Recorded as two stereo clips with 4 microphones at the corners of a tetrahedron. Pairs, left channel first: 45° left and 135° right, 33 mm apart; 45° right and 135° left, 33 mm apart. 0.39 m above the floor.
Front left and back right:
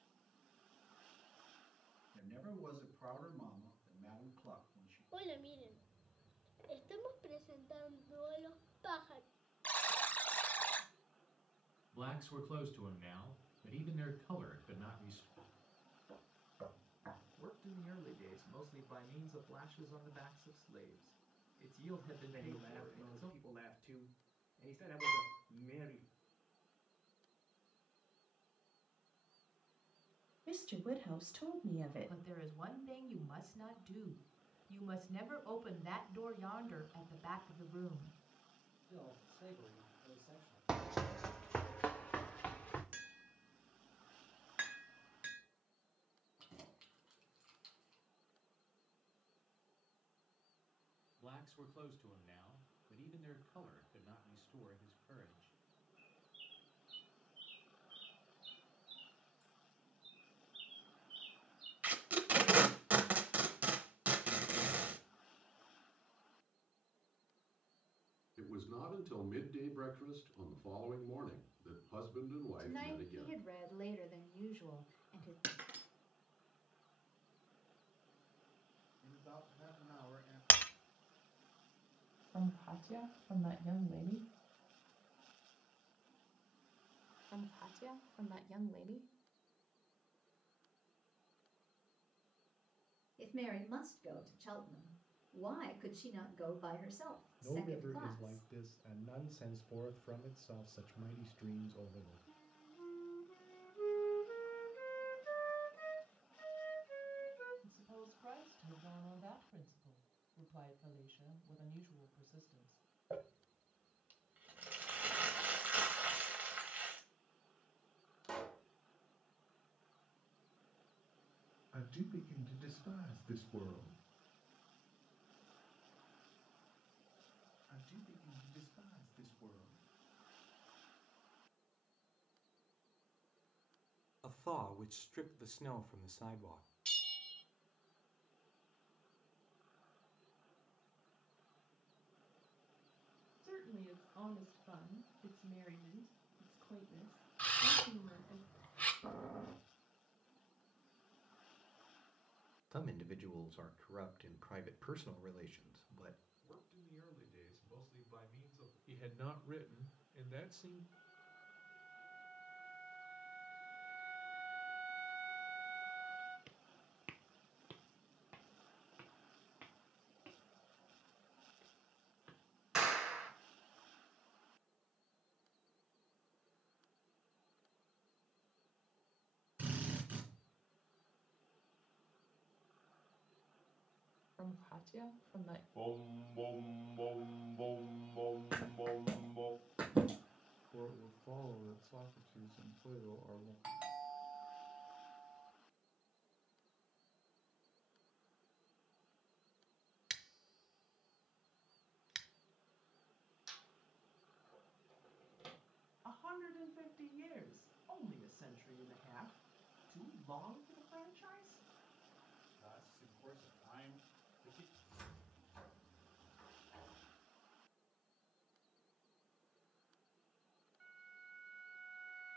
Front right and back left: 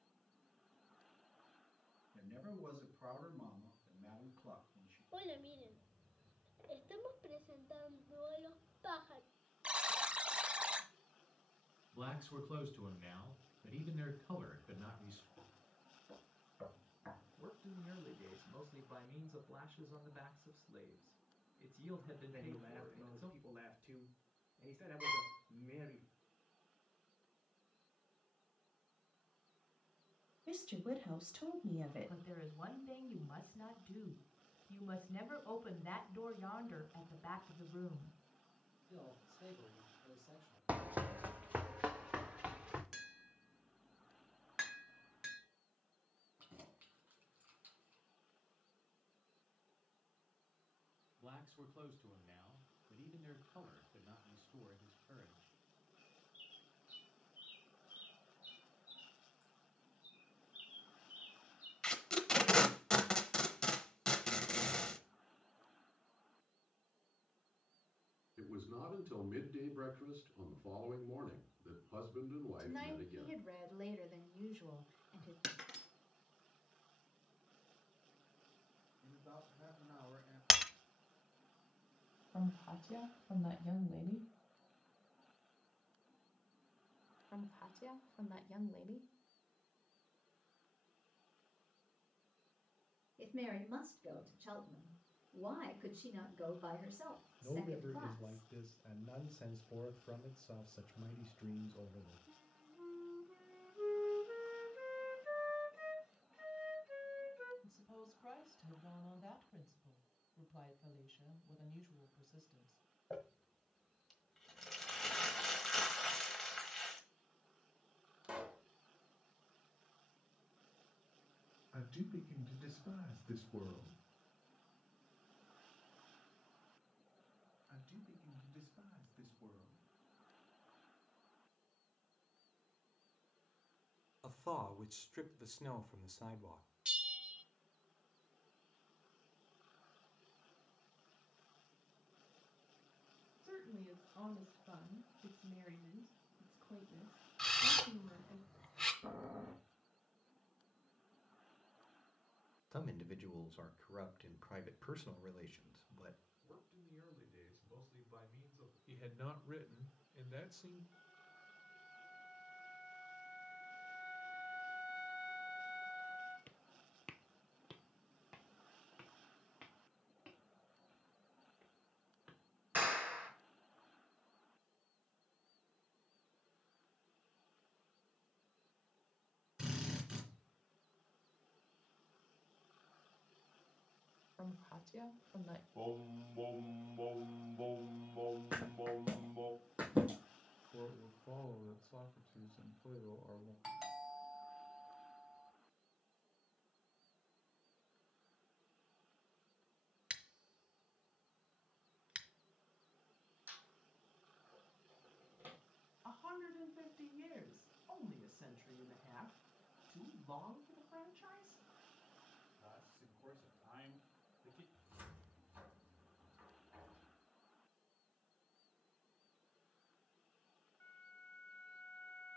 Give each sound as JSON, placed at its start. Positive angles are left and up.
{"t": 2.1, "sound": "a man speaking", "azimuth_deg": 165, "distance_m": 4.0}
{"t": 5.1, "sound": "a child speaking", "azimuth_deg": 165, "distance_m": 0.8}
{"t": 9.6, "sound": "a buzzer", "azimuth_deg": 75, "distance_m": 0.6}
{"t": 11.9, "sound": "a man speaking", "azimuth_deg": 175, "distance_m": 4.0}
{"t": 15.4, "sound": "knocking", "azimuth_deg": -155, "distance_m": 3.5}
{"t": 17.4, "sound": "a man speaking", "azimuth_deg": 150, "distance_m": 4.0}
{"t": 22.3, "sound": "a man speaking", "azimuth_deg": 170, "distance_m": 4.0}
{"t": 25.0, "sound": "a violin", "azimuth_deg": 115, "distance_m": 1.6}
{"t": 30.5, "sound": "a woman speaking", "azimuth_deg": -175, "distance_m": 2.0}
{"t": 32.1, "sound": "a woman speaking", "azimuth_deg": -55, "distance_m": 1.9}
{"t": 38.9, "sound": "a man speaking", "azimuth_deg": -155, "distance_m": 2.5}
{"t": 40.7, "sound": "running footsteps", "azimuth_deg": 165, "distance_m": 0.7}
{"t": 42.9, "sound": "tapping", "azimuth_deg": -160, "distance_m": 2.5}
{"t": 46.4, "sound": "keys jangling", "azimuth_deg": 155, "distance_m": 2.0}
{"t": 51.2, "sound": "a man speaking", "azimuth_deg": 130, "distance_m": 2.0}
{"t": 56.0, "sound": "a bird", "azimuth_deg": 140, "distance_m": 2.5}
{"t": 61.8, "sound": "tape being pulled", "azimuth_deg": -115, "distance_m": 0.8}
{"t": 68.4, "sound": "a man speaking", "azimuth_deg": 160, "distance_m": 4.0}
{"t": 72.6, "sound": "a woman speaking", "azimuth_deg": 75, "distance_m": 1.6}
{"t": 75.4, "sound": "breaking glass", "azimuth_deg": -155, "distance_m": 1.8}
{"t": 79.0, "sound": "a man speaking", "azimuth_deg": 155, "distance_m": 3.5}
{"t": 80.5, "sound": "breaking glass", "azimuth_deg": 50, "distance_m": 0.5}
{"t": 82.3, "sound": "a woman speaking", "azimuth_deg": -120, "distance_m": 1.8}
{"t": 87.3, "sound": "a woman speaking", "azimuth_deg": -80, "distance_m": 1.0}
{"t": 93.2, "sound": "a woman speaking", "azimuth_deg": 150, "distance_m": 3.0}
{"t": 97.4, "sound": "a man speaking", "azimuth_deg": -10, "distance_m": 1.4}
{"t": 102.3, "sound": "a flute", "azimuth_deg": 70, "distance_m": 1.3}
{"t": 107.6, "sound": "a woman speaking", "azimuth_deg": -140, "distance_m": 2.5}
{"t": 113.1, "sound": "crumpling", "azimuth_deg": -135, "distance_m": 1.5}
{"t": 118.2, "sound": "a pop", "azimuth_deg": 110, "distance_m": 0.9}
{"t": 121.7, "sound": "a man speaking", "azimuth_deg": -170, "distance_m": 3.0}
{"t": 127.7, "sound": "a man speaking", "azimuth_deg": 135, "distance_m": 2.5}
{"t": 134.2, "sound": "a man speaking", "azimuth_deg": 25, "distance_m": 0.9}
{"t": 136.8, "sound": "a bell", "azimuth_deg": 90, "distance_m": 0.7}
{"t": 143.4, "sound": "a woman speaking", "azimuth_deg": 180, "distance_m": 1.9}
{"t": 147.4, "sound": "a camera shutter", "azimuth_deg": 25, "distance_m": 1.1}
{"t": 149.0, "sound": "boiling", "azimuth_deg": 115, "distance_m": 1.9}
{"t": 152.7, "sound": "a man speaking", "azimuth_deg": -110, "distance_m": 1.0}
{"t": 156.4, "sound": "a man speaking", "azimuth_deg": 155, "distance_m": 4.5}
{"t": 158.9, "sound": "a man speaking", "azimuth_deg": -150, "distance_m": 1.0}
{"t": 160.9, "sound": "a flute", "azimuth_deg": -165, "distance_m": 3.0}
{"t": 166.5, "sound": "footsteps", "azimuth_deg": -75, "distance_m": 0.6}
{"t": 172.7, "sound": "a clap", "azimuth_deg": 155, "distance_m": 4.5}
{"t": 179.6, "sound": "a drill", "azimuth_deg": -160, "distance_m": 3.0}
{"t": 184.4, "sound": "a woman speaking", "azimuth_deg": 10, "distance_m": 1.2}
{"t": 185.8, "sound": "singing", "azimuth_deg": 135, "distance_m": 1.8}
{"t": 188.5, "sound": "a thud", "azimuth_deg": 175, "distance_m": 2.5}
{"t": 190.7, "sound": "a man speaking", "azimuth_deg": -35, "distance_m": 0.9}
{"t": 193.6, "sound": "a doorbell", "azimuth_deg": -170, "distance_m": 3.0}
{"t": 200.1, "sound": "scissors", "azimuth_deg": 155, "distance_m": 0.6}
{"t": 203.5, "sound": "a squeak", "azimuth_deg": 145, "distance_m": 2.5}
{"t": 206.0, "sound": "a woman speaking", "azimuth_deg": -170, "distance_m": 2.5}
{"t": 212.6, "sound": "a man speaking", "azimuth_deg": 135, "distance_m": 3.0}
{"t": 214.8, "sound": "a cupboard door", "azimuth_deg": 125, "distance_m": 2.5}
{"t": 220.8, "sound": "a flute", "azimuth_deg": -65, "distance_m": 1.4}